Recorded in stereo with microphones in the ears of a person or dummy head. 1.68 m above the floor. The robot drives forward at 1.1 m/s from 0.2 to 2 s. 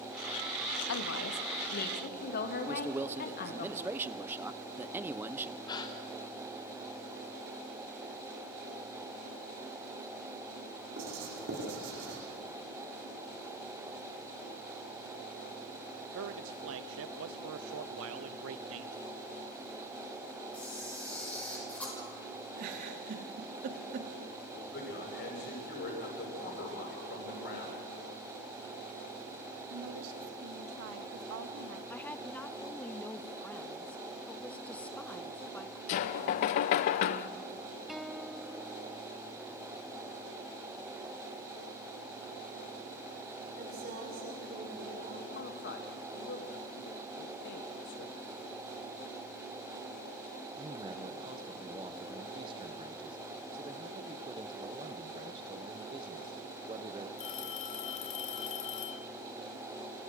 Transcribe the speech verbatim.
Otherwise, nature can go her way. Mister Wilson and his administration were shocked that anyone should... Farragut's flagship was for a short while in great danger. The gun had secured the proper line from the ground. I had not only no friends, but was despised by...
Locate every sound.
0.9 s a woman speaking: 70° left (ahead or behind), 1.7 m; by 3.7 s 40° left (ahead or behind), 2.5 m
2.7 s a man speaking: 10° right (ahead or behind), 0.7 m
5.7 s a gasp: 20° left (ahead or behind), 1.0 m
11.0 s writing: 60° right (ahead or behind), 5.5 m
16.1 s a man speaking: 80° right, 0.9 m
20.5 s a camera shutter: 15° left (ahead or behind), 6.5 m
22.6 s a giggle: 45° right (ahead or behind), 1.7 m
24.5 s a man speaking: 50° left (ahead or behind), 8 m
29.7 s a woman speaking: 75° right (ahead or behind), 1.9 m
31.9 s a woman speaking: 15° left (ahead or behind), 1.1 m
35.9 s knocking: 45° left (ahead or behind), 0.6 m
37.9 s a guitar: 5° left (ahead or behind), 1.6 m
43.5 s a woman speaking: 40° right (ahead or behind), 7 m
45.3 s a man speaking: 50° left (ahead or behind), 1.6 m
50.6 s a man speaking: 25° right (ahead or behind), 1.3 m
57.2 s a phone ringing: 25° left (ahead or behind), 1.0 m